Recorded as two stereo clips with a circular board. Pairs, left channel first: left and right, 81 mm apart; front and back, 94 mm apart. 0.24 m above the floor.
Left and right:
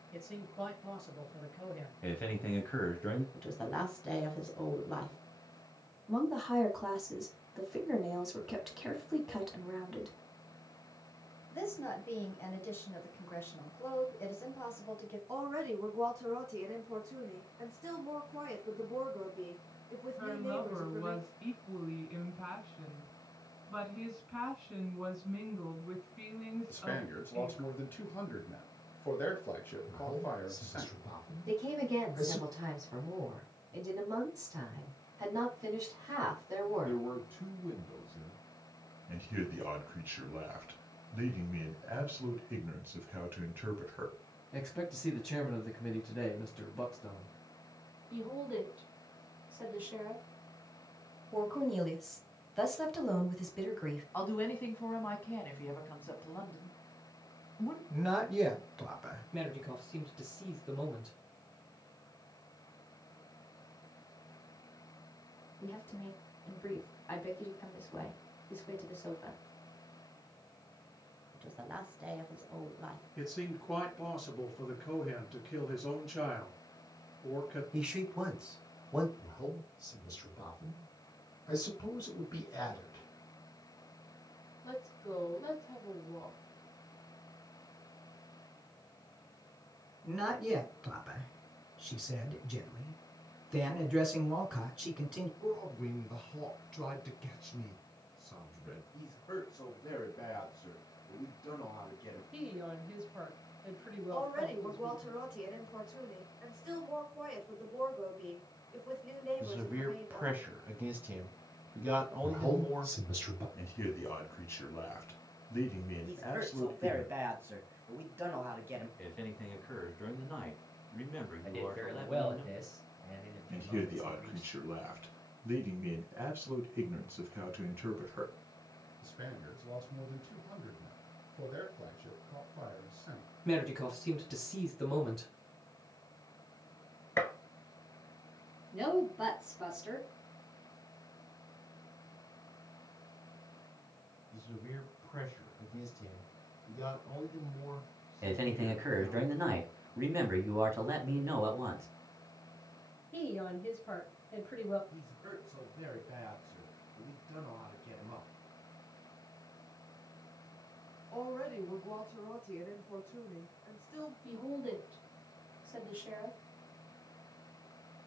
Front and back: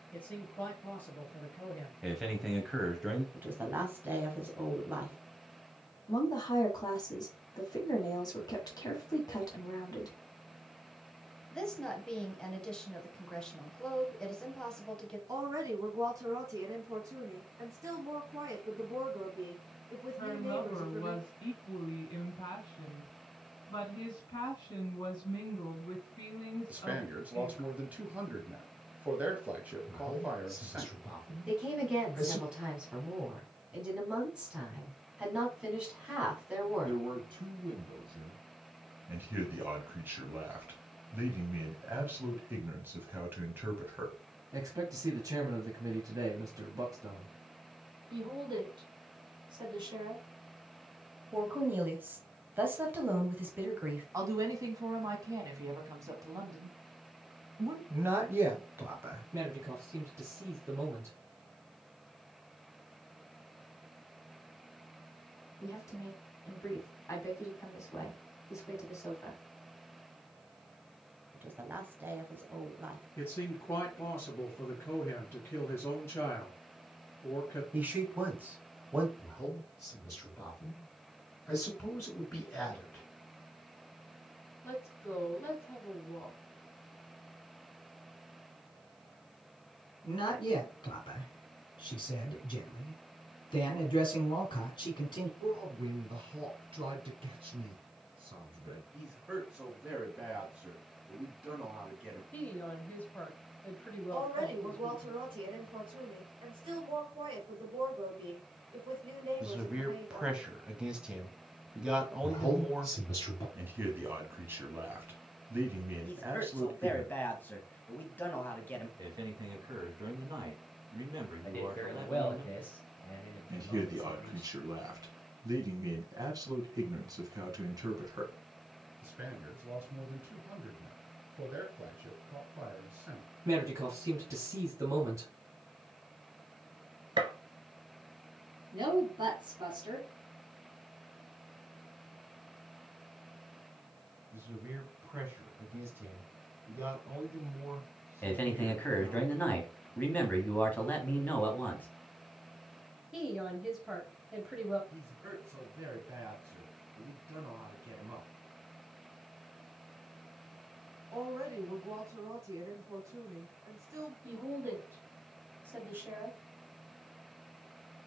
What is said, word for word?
It seemed quite possible for the Kohen. If anything occurs during... It was the last day of his old life. Among the higher classes, the fingernails were kept carefully cut and rounded. This not being an edition of the Congressional Globe, it is impossible to give... Already were Gualterotti and Importuni, and still more quiet would the Borgo be, if with Her new neighbors... Her lover was equally impassioned, but his passion was mingled with feelings of... The Spaniards lost more than two hundred men, for their flagship, Qualifier, sank. They came again several times for more, and in a month's time had not finished half their work. There were two windows in it. And here the odd creature laughed, leaving me in absolute ignorance of how to interpret her. I expect to see the chairman of the committee today, Mister Buckstone. Behold it, said the sheriff. Poor Cornelius, thus left alone with his bitter grief. I'll do anything for him I can if he ever comes up to London. Not yet, Papa. Merdikov seems to seize the moment. We have to meet and breathe. I beg you to come this way. This way to the sofa. It was the last day of his old life. It seemed quite possible for the Kohen to kill his own child. Or cut... He shrieked once. One... Well, said Mister Boffin, I suppose it would be added. Let's go. Let's have a walk. Not yet, Papa, she said gently. Then, addressing Walcott, she continued, Broadwing the hawk tried to catch me. Sounds good. He's hurt so very bad, sir. We don't know how to get him. He, on his part, had pretty well... Already were Gualterotti and Importuni, and still more quiet would the Borgo be, if with new neighbors... Severe pressure against him begot only the more... said Mister Buck. And here the odd creature laughed, leaving me in He's absolute... He's hurt so very bad, sir. But we don't know how to get him. If anything occurs during the night, remember you I did are... fairly well at this. And, and here the odd creature laughed, leaving me in absolute ignorance of how to interpret her. The Spaniards lost more than two hundred men, for their flagship caught fire and sank. Merdikov seemed to seize the moment. No buts, Buster. The severe pressure against him got only the more... If anything occurs during the night, remember you are to let me know at once. He, on his part, had pretty well... He's hurt so very bad, sir. We don't know how to get him up. Already were Gualterotti and Importuni, and still... Behold it, said the sheriff.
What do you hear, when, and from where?
0.1 s a man speaking: 25° left, 1.2 m
2.0 s a man speaking: 95° left, 1.0 m
3.3 s a woman speaking: 155° left, 1.6 m
6.1 s a woman speaking: 5° right, 1.8 m
11.5 s a woman speaking: 75° left, 1.2 m
15.3 s a woman speaking: 130° right, 1.9 m
20.2 s a woman speaking: 10° right, 2.5 m
26.7 s a man speaking: 125° left, 1.3 m
29.9 s a man speaking: 90° left, 1.9 m
31.5 s a woman speaking: 100° right, 1.9 m
36.8 s a man speaking: 150° right, 2.5 m
39.1 s a man speaking: 130° right, 1.6 m
44.5 s a man speaking: 165° left, 1.1 m
48.1 s a woman speaking: 160° right, 2.5 m
51.3 s a woman speaking: 170° left, 1.3 m
54.1 s a woman speaking: 145° left, 1.3 m
57.9 s a man speaking: 170° right, 1.3 m
59.3 s a man speaking: 160° right, 1.1 m
65.6 s a woman speaking: 40° left, 1.7 m
71.3 s a woman speaking: 145° right, 1.0 m
73.2 s a man speaking: 5° right, 1.5 m
77.7 s a man speaking: 150° right, 1.2 m
79.2 s a man speaking: 65° left, 2 m
84.6 s a woman speaking: 60° left, 2 m
90.0 s a man speaking: 20° right, 2 m
95.4 s a man speaking: 175° left, 2.5 m
98.9 s a man speaking: 100° left, 1.5 m
102.3 s a woman speaking: 35° right, 0.9 m
104.1 s a woman speaking: 175° right, 2.5 m
109.4 s a man speaking: 110° right, 1.0 m
112.2 s a man speaking: 40° right, 1.6 m
113.5 s a man speaking: 125° left, 1.3 m
116.0 s a man speaking: 55° right, 1.1 m
119.0 s a man speaking: 160° left, 1.4 m
121.4 s a man speaking: straight ahead, 1.0 m
123.5 s a man speaking: 145° right, 1.6 m
129.0 s a man speaking: 120° right, 2.5 m
133.4 s a man speaking: 170° left, 1.4 m
137.2 s a gunshot: 150° left, 0.8 m
138.7 s a woman speaking: 170° right, 2.5 m
144.3 s a man speaking: 125° left, 1.8 m
148.2 s a man speaking: 60° right, 1.3 m
153.1 s a woman speaking: 105° left, 1.1 m
154.9 s a man speaking: 120° right, 2.5 m
161.1 s a woman speaking: 145° left, 2 m
164.2 s a woman speaking: 140° right, 1.5 m